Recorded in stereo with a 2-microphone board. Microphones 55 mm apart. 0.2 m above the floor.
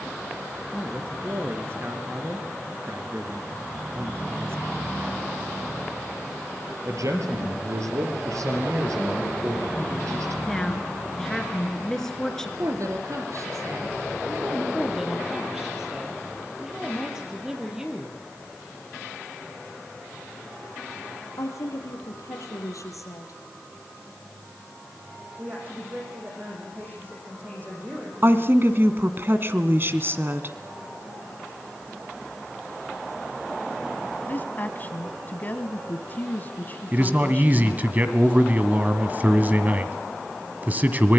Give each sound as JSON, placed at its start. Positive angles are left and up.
{"t": 0.7, "sound": "a man speaking", "side_deg": -45, "distance_m": 3.0}
{"t": 6.8, "sound": "a man speaking", "side_deg": -70, "distance_m": 5.0}
{"t": 10.4, "sound": "a woman speaking", "side_deg": 10, "distance_m": 3.0}
{"t": 12.6, "sound": "a woman speaking", "side_deg": -70, "distance_m": 3.5}
{"t": 14.7, "sound": "a woman speaking", "side_deg": -10, "distance_m": 5.0}
{"t": 21.4, "sound": "a woman speaking", "side_deg": 75, "distance_m": 4.5}
{"t": 25.4, "sound": "a woman speaking", "side_deg": -35, "distance_m": 8.5}
{"t": 28.2, "sound": "a woman speaking", "side_deg": -45, "distance_m": 1.5}
{"t": 34.3, "sound": "a woman speaking", "side_deg": 35, "distance_m": 1.5}
{"t": 36.9, "sound": "a man speaking", "side_deg": -30, "distance_m": 1.6}